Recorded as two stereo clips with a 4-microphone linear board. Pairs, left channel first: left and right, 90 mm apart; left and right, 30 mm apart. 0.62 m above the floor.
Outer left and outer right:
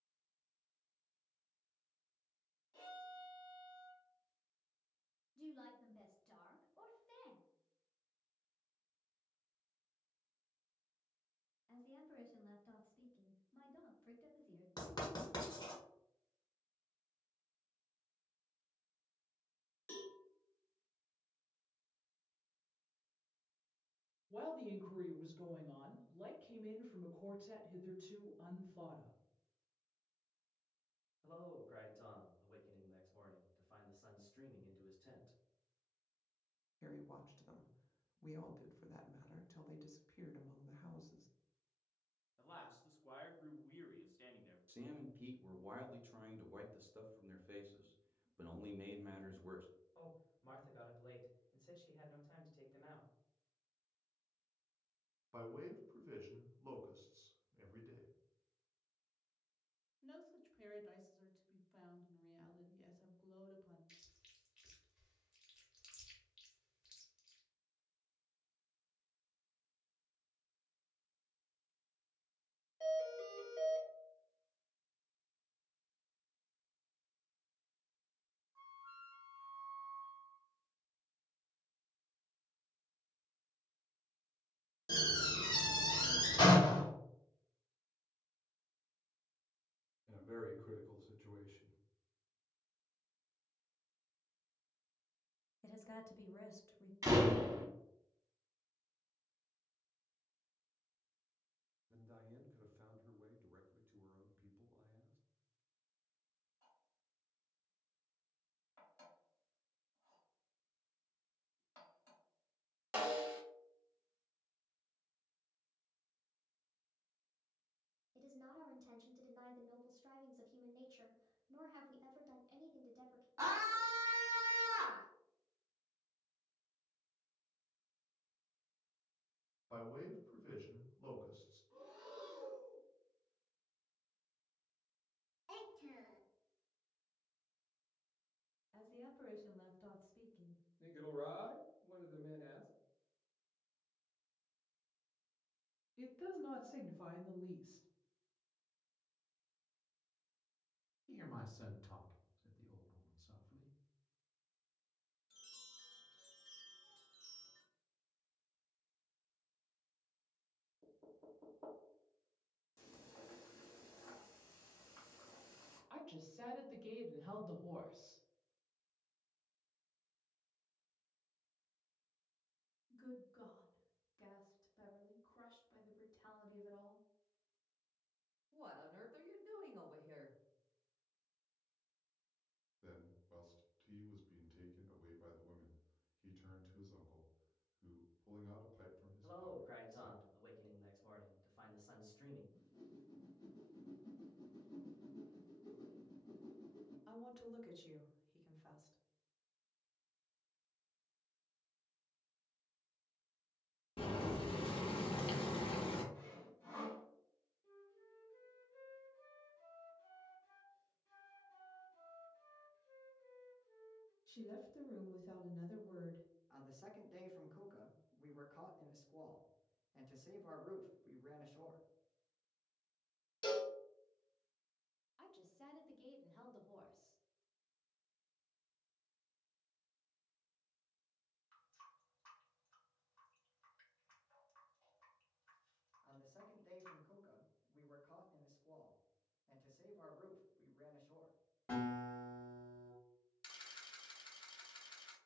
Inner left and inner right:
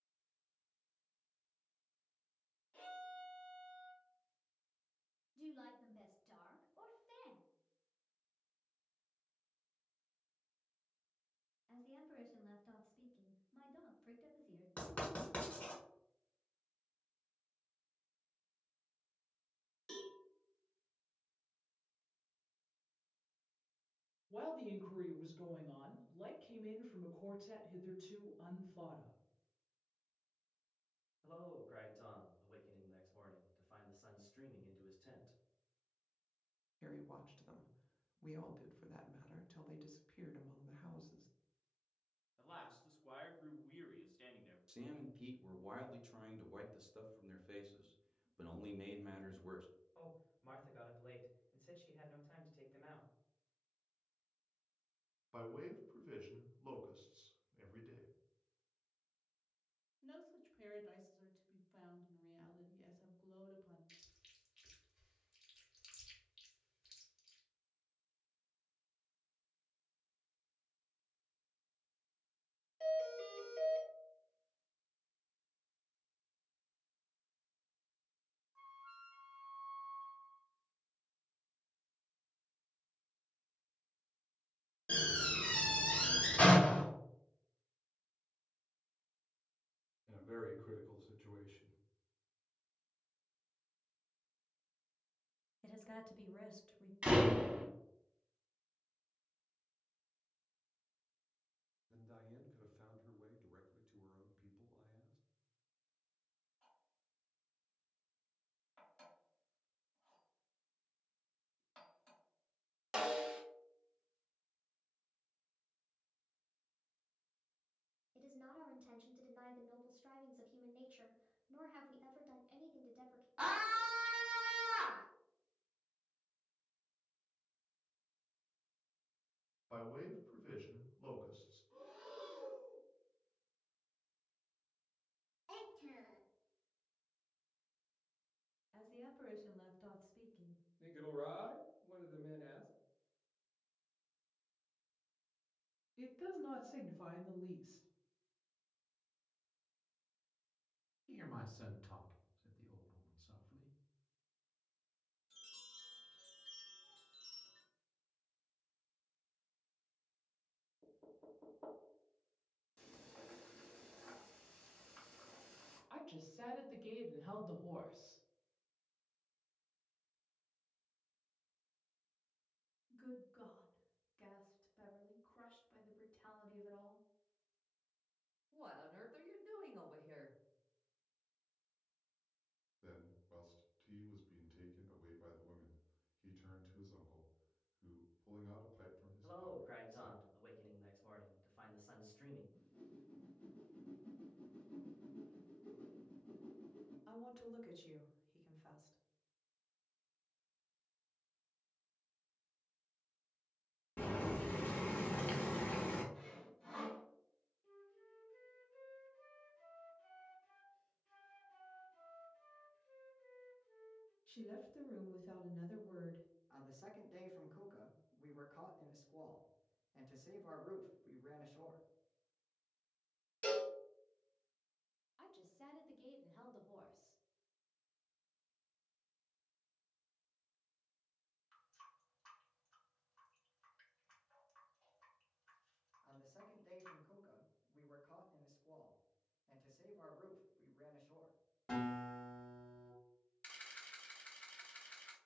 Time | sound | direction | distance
2.7 | a violin | 50° left (ahead or behind) | 1.7 m
5.4 | a woman speaking | 10° left (ahead or behind) | 0.6 m
11.7 | a woman speaking | 20° left (ahead or behind) | 1.2 m
14.8 | writing | 50° left (ahead or behind) | 1.4 m
19.9 | a cowbell | 25° left (ahead or behind) | 0.9 m
24.3 | a woman speaking | 15° right (ahead or behind) | 2.0 m
31.2 | a man speaking | 20° left (ahead or behind) | 1.6 m
36.8 | a woman speaking | 35° left (ahead or behind) | 0.6 m
42.4 | a man speaking | 25° left (ahead or behind) | 0.7 m
44.7 | a man speaking | 20° right (ahead or behind) | 0.6 m
50.0 | a man speaking | 50° left (ahead or behind) | 1.2 m
55.3 | a man speaking | 30° right (ahead or behind) | 1.0 m
60.0 | a woman speaking | centre (ahead or behind) | 0.8 m
63.9 | chewing | 5° right (ahead or behind) | 1.1 m
72.8 | a doorbell | 30° left (ahead or behind) | 2.0 m
78.5 | a flute | 25° right (ahead or behind) | 1.1 m
84.9 | a door slam | 50° left (ahead or behind) | 1.0 m
90.1 | a man speaking | 10° left (ahead or behind) | 1.8 m
95.6 | a woman speaking | 30° left (ahead or behind) | 0.6 m
97.0 | a door slam | 35° right (ahead or behind) | 0.9 m
101.9 | a man speaking | 25° right (ahead or behind) | 0.7 m
106.6 | cutlery clinking | 25° left (ahead or behind) | 1.9 m
112.9 | a snare drum | 20° right (ahead or behind) | 0.9 m
118.2 | a woman speaking | 40° right (ahead or behind) | 0.7 m
123.4 | a scream | 35° right (ahead or behind) | 1.0 m
129.7 | a man speaking | 35° left (ahead or behind) | 1.9 m
131.7 | breathing | 10° right (ahead or behind) | 1.2 m
135.5 | a child speaking | centre (ahead or behind) | 1.0 m
138.7 | a woman speaking | 25° left (ahead or behind) | 1.2 m
140.8 | a woman speaking | 25° left (ahead or behind) | 1.1 m
146.0 | a woman speaking | 10° left (ahead or behind) | 0.7 m
151.1 | a man speaking | 40° left (ahead or behind) | 1.1 m
155.3 | a chime | centre (ahead or behind) | 1.8 m
160.8 | knocking | 40° right (ahead or behind) | 0.6 m
162.8 | frying | 35° left (ahead or behind) | 1.3 m
165.9 | a woman speaking | 5° right (ahead or behind) | 1.2 m
172.9 | a woman speaking | 45° left (ahead or behind) | 1.3 m
178.5 | a woman speaking | 25° right (ahead or behind) | 0.8 m
182.8 | a man speaking | 5° right (ahead or behind) | 1.1 m
189.2 | a man speaking | 50° left (ahead or behind) | 1.4 m
192.5 | a whoosh | 45° left (ahead or behind) | 0.9 m
197.1 | a woman speaking | centre (ahead or behind) | 0.9 m
204.0 | boiling | 80° left | 0.8 m
206.1 | sawing | 20° left (ahead or behind) | 1.5 m
207.6 | a flute | 30° left (ahead or behind) | 1.1 m
214.3 | a woman speaking | 40° left (ahead or behind) | 1.1 m
216.5 | a man speaking | centre (ahead or behind) | 0.9 m
223.4 | a cowbell | 60° left (ahead or behind) | 0.8 m
225.2 | a woman speaking | 5° left (ahead or behind) | 0.9 m
231.5 | a running tap | 15° left (ahead or behind) | 1.6 m
236.0 | a man speaking | 20° left (ahead or behind) | 1.4 m
241.7 | a guitar | 15° left (ahead or behind) | 1.4 m
243.4 | a camera shutter | 60° left (ahead or behind) | 0.7 m